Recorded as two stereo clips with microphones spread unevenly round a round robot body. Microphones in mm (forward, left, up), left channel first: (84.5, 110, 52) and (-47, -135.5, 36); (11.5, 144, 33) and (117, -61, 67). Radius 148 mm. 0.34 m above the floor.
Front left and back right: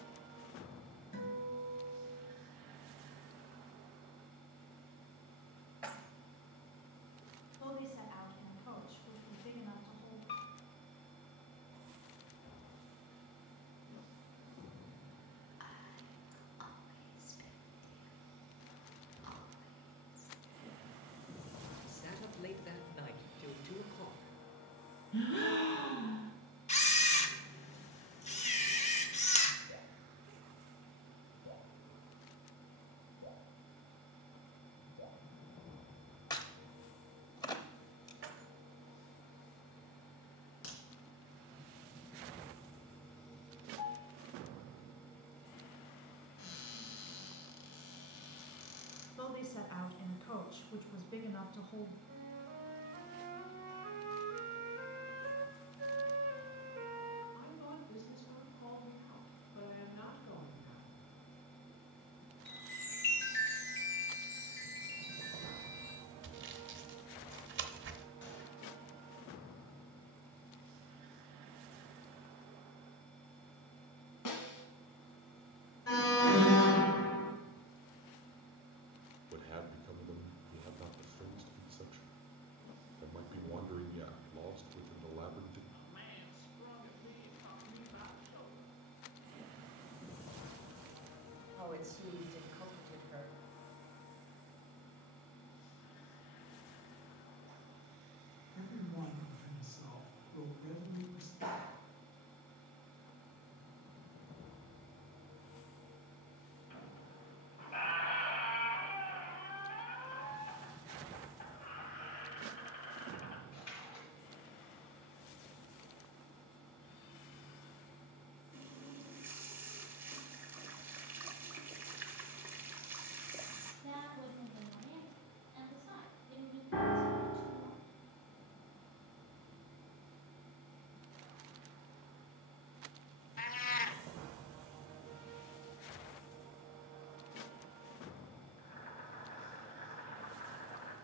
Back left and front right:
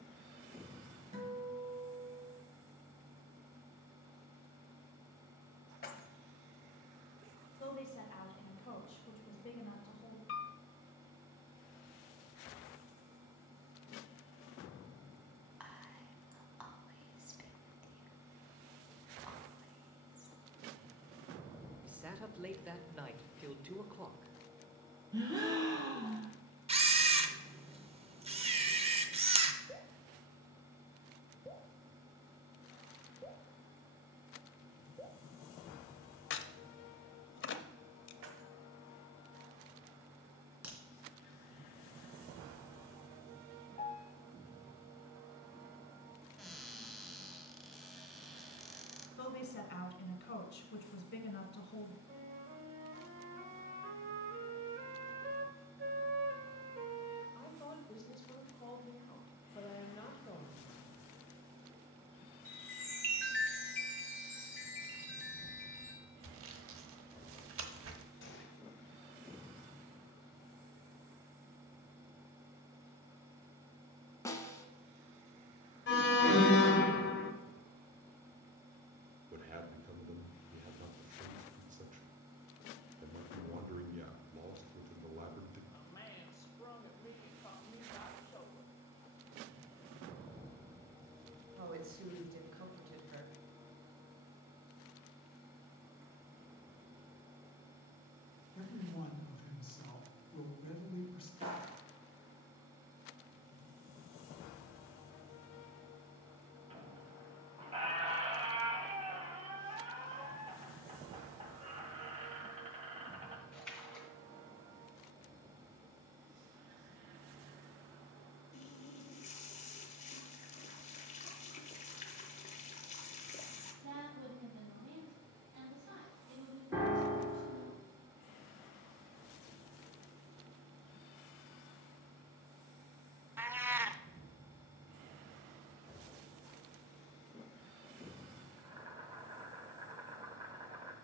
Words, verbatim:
Slowly set out an approach which was big enough to hold them. I've always been with you. Always. I sat up late that night till two o'clock. Slowly set out in a coach which was big enough to hold them. I thought business would have called me out, but I am not going. Oh, it's really difficult to win her. Every one of himself will readily respect.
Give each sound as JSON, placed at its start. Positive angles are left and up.
{"t": 1.1, "sound": "a guitar", "azimuth_deg": 0, "distance_m": 2.5}
{"t": 5.8, "sound": "keys jangling", "azimuth_deg": 150, "distance_m": 1.1}
{"t": 7.6, "sound": "a woman speaking", "azimuth_deg": 70, "distance_m": 2.0}
{"t": 10.3, "sound": "a piano", "azimuth_deg": 115, "distance_m": 0.7}
{"t": 15.6, "sound": "whispering", "azimuth_deg": 25, "distance_m": 2.5}
{"t": 21.8, "sound": "a man speaking", "azimuth_deg": 30, "distance_m": 1.0}
{"t": 25.1, "sound": "a gasp", "azimuth_deg": 10, "distance_m": 1.9}
{"t": 26.7, "sound": "a camera shutter", "azimuth_deg": 0, "distance_m": 1.0}
{"t": 29.7, "sound": "dripping", "azimuth_deg": 30, "distance_m": 1.5}
{"t": 36.3, "sound": "a crack", "azimuth_deg": 140, "distance_m": 0.6}
{"t": 38.2, "sound": "keys jangling", "azimuth_deg": -90, "distance_m": 1.1}
{"t": 40.6, "sound": "a crack", "azimuth_deg": 20, "distance_m": 3.0}
{"t": 43.8, "sound": "a piano", "azimuth_deg": 55, "distance_m": 0.7}
{"t": 46.4, "sound": "a cupboard door", "azimuth_deg": 30, "distance_m": 1.0}
{"t": 49.2, "sound": "a woman speaking", "azimuth_deg": 135, "distance_m": 1.6}
{"t": 52.1, "sound": "a flute", "azimuth_deg": -85, "distance_m": 1.9}
{"t": 57.4, "sound": "a woman speaking", "azimuth_deg": 55, "distance_m": 1.7}
{"t": 62.5, "sound": "a chime", "azimuth_deg": 35, "distance_m": 3.5}
{"t": 66.2, "sound": "sawing", "azimuth_deg": -85, "distance_m": 1.0}
{"t": 68.2, "sound": "a gunshot", "azimuth_deg": 105, "distance_m": 2.5}
{"t": 74.2, "sound": "a snare drum", "azimuth_deg": 40, "distance_m": 1.3}
{"t": 75.9, "sound": "an alarm", "azimuth_deg": 100, "distance_m": 2.0}
{"t": 79.3, "sound": "a man speaking", "azimuth_deg": -85, "distance_m": 1.2}
{"t": 85.7, "sound": "a woman speaking", "azimuth_deg": 50, "distance_m": 1.8}
{"t": 91.6, "sound": "a woman speaking", "azimuth_deg": -40, "distance_m": 1.9}
{"t": 98.5, "sound": "a man speaking", "azimuth_deg": 55, "distance_m": 3.0}
{"t": 101.4, "sound": "a clap", "azimuth_deg": 0, "distance_m": 4.5}
{"t": 106.7, "sound": "a squeak", "azimuth_deg": 5, "distance_m": 1.9}
{"t": 113.5, "sound": "a splash", "azimuth_deg": 30, "distance_m": 2.5}
{"t": 118.5, "sound": "a running tap", "azimuth_deg": 165, "distance_m": 0.8}
{"t": 123.8, "sound": "a woman speaking", "azimuth_deg": -50, "distance_m": 2.0}
{"t": 126.7, "sound": "a piano", "azimuth_deg": 15, "distance_m": 3.0}
{"t": 133.4, "sound": "a cat meowing", "azimuth_deg": 25, "distance_m": 0.5}
{"t": 138.6, "sound": "boiling", "azimuth_deg": 5, "distance_m": 1.5}